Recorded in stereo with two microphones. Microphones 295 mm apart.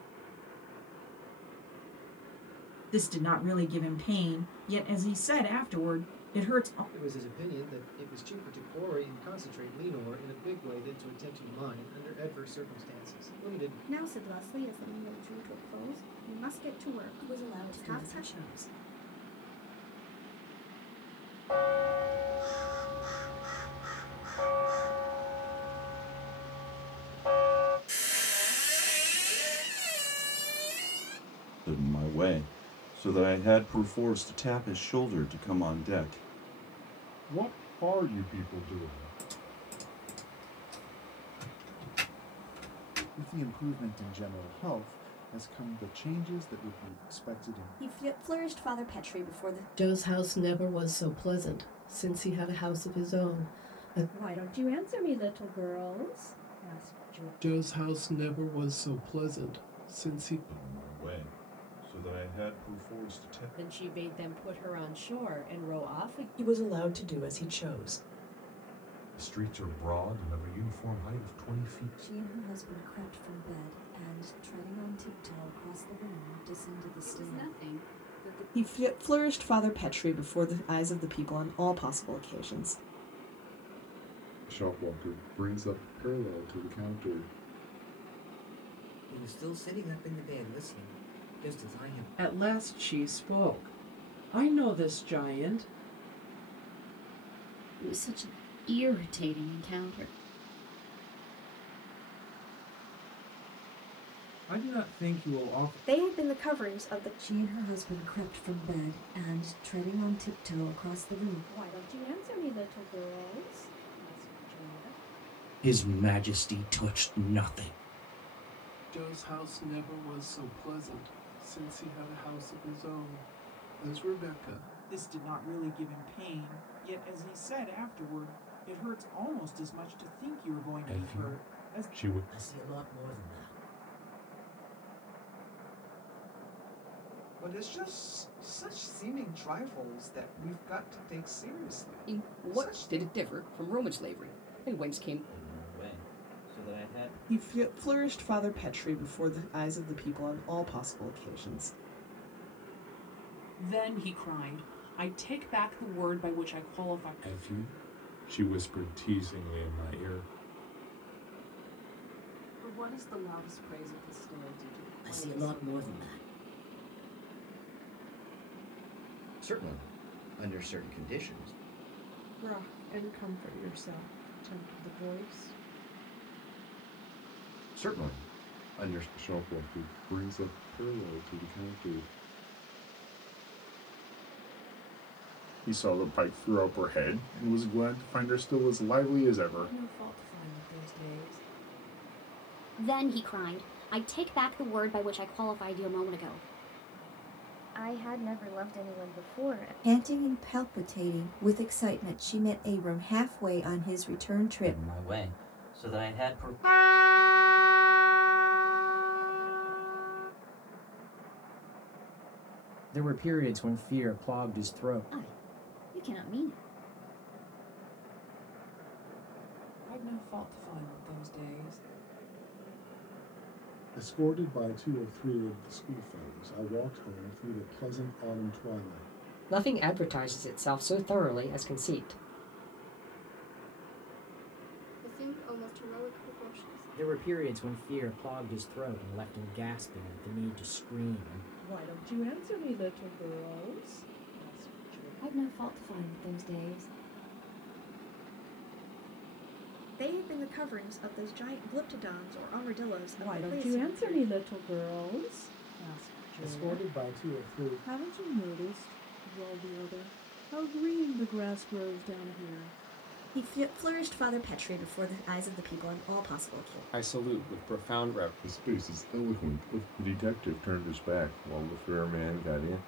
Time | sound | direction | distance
2.9 | a woman speaking | 45° left (ahead or behind) | 1.0 m
6.9 | a man speaking | 50° right (ahead or behind) | 1.5 m
13.9 | a woman speaking | 40° right (ahead or behind) | 0.8 m
17.2 | a woman speaking | 5° left (ahead or behind) | 1.9 m
21.5 | a bell | 5° right (ahead or behind) | 1.9 m
27.9 | a squeak | 10° right (ahead or behind) | 1.6 m
31.7 | a man speaking | 10° left (ahead or behind) | 0.8 m
37.3 | a man speaking | 20° left (ahead or behind) | 0.7 m
39.2 | typing on a keyboard | 35° right (ahead or behind) | 1.1 m
43.2 | a man speaking | 20° left (ahead or behind) | 0.6 m
47.8 | a woman speaking | centre (ahead or behind) | 1.6 m
49.8 | a woman speaking | 25° left (ahead or behind) | 1.0 m
54.1 | a woman speaking | 5° right (ahead or behind) | 1.0 m
57.4 | a woman speaking | 25° right (ahead or behind) | 0.9 m
60.5 | a man speaking | 20° left (ahead or behind) | 1.6 m
63.6 | a woman speaking | 25° right (ahead or behind) | 0.9 m
66.4 | a woman speaking | centre (ahead or behind) | 1.7 m
69.2 | a man speaking | 25° left (ahead or behind) | 1.5 m
72.0 | a woman speaking | 5° right (ahead or behind) | 1.8 m
77.0 | a woman speaking | 30° left (ahead or behind) | 1.6 m
78.5 | a woman speaking | 20° left (ahead or behind) | 0.7 m
84.5 | a man speaking | 40° right (ahead or behind) | 1.5 m
89.1 | a man speaking | 45° left (ahead or behind) | 1.3 m
92.2 | a woman speaking | 40° right (ahead or behind) | 0.9 m
97.8 | a woman speaking | 25° right (ahead or behind) | 0.8 m
104.5 | a man speaking | 35° left (ahead or behind) | 0.9 m
105.9 | a woman speaking | centre (ahead or behind) | 1.2 m
107.2 | a woman speaking | 35° right (ahead or behind) | 1.7 m
111.5 | a woman speaking | 10° left (ahead or behind) | 1.4 m
115.6 | a man speaking | 30° left (ahead or behind) | 1.0 m
118.9 | a woman speaking | 5° right (ahead or behind) | 1.8 m
124.9 | a woman speaking | 25° right (ahead or behind) | 0.9 m
130.9 | a man speaking | 5° left (ahead or behind) | 0.7 m
132.3 | a man speaking | centre (ahead or behind) | 2 m
137.4 | a woman speaking | 5° right (ahead or behind) | 1.8 m
142.1 | a man speaking | 20° right (ahead or behind) | 0.6 m
145.3 | a man speaking | 10° left (ahead or behind) | 1.7 m
147.3 | a woman speaking | 20° right (ahead or behind) | 0.8 m
153.6 | a woman speaking | 25° left (ahead or behind) | 0.9 m
157.2 | a man speaking | 40° left (ahead or behind) | 0.9 m
162.6 | a woman speaking | 10° left (ahead or behind) | 1.8 m
165.0 | a man speaking | 40° left (ahead or behind) | 0.8 m
169.4 | a man speaking | 30° right (ahead or behind) | 0.9 m
172.4 | a woman speaking | 30° right (ahead or behind) | 0.9 m
177.8 | a man speaking | 5° left (ahead or behind) | 1.1 m
179.2 | a man speaking | 30° left (ahead or behind) | 0.7 m
185.7 | a man speaking | 15° left (ahead or behind) | 0.9 m
189.6 | a woman speaking | 50° left (ahead or behind) | 1.5 m
192.8 | a woman speaking | 15° left (ahead or behind) | 0.6 m
197.8 | a woman speaking | centre (ahead or behind) | 0.6 m
199.8 | a woman speaking | 10° right (ahead or behind) | 0.9 m
204.6 | a man speaking | centre (ahead or behind) | 2 m
206.6 | a trumpet | 60° left (ahead or behind) | 0.8 m
212.9 | a man speaking | 10° right (ahead or behind) | 0.6 m
215.1 | a woman speaking | 20° left (ahead or behind) | 0.6 m
219.9 | a woman speaking | 10° left (ahead or behind) | 1.8 m
224.0 | a man speaking | 20° left (ahead or behind) | 0.9 m
229.5 | a man speaking | 15° left (ahead or behind) | 0.9 m
235.0 | a woman speaking | 40° right (ahead or behind) | 1.7 m
237.0 | a man speaking | 5° right (ahead or behind) | 0.6 m
241.6 | a woman speaking | 15° left (ahead or behind) | 0.7 m
245.2 | a woman speaking | 20° left (ahead or behind) | 1.0 m
250.0 | a woman speaking | 35° right (ahead or behind) | 0.6 m
253.2 | a woman speaking | 5° right (ahead or behind) | 0.6 m
256.4 | a man speaking | 5° right (ahead or behind) | 1.3 m
257.9 | a woman speaking | 10° right (ahead or behind) | 0.5 m
263.4 | a woman speaking | 40° right (ahead or behind) | 0.8 m
266.9 | a man speaking | 15° left (ahead or behind) | 0.7 m
268.4 | a man speaking | 30° right (ahead or behind) | 0.7 m
270.0 | a man speaking | 20° right (ahead or behind) | 0.6 m